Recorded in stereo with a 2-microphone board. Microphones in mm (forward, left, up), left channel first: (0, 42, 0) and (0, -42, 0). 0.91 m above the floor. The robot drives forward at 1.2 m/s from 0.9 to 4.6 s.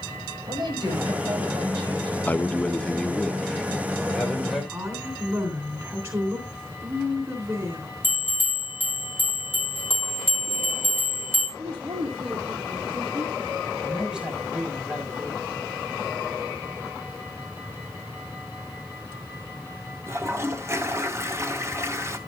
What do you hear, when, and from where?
0.5 s a woman speaking: 55° right (ahead or behind), 4.5 m; by 2.2 s 70° right (ahead or behind), 4 m
2.3 s a man speaking: 20° left (ahead or behind), 0.6 m; by 4.6 s 5° left (ahead or behind), 3.5 m
4.7 s a woman speaking: 40° right (ahead or behind), 3.5 m
8.0 s a bell: 20° right (ahead or behind), 7.5 m
11.6 s a man speaking: 75° right (ahead or behind), 3 m
13.8 s a man speaking: 10° right (ahead or behind), 8 m
20.1 s a toilet flushing: 30° right (ahead or behind), 0.9 m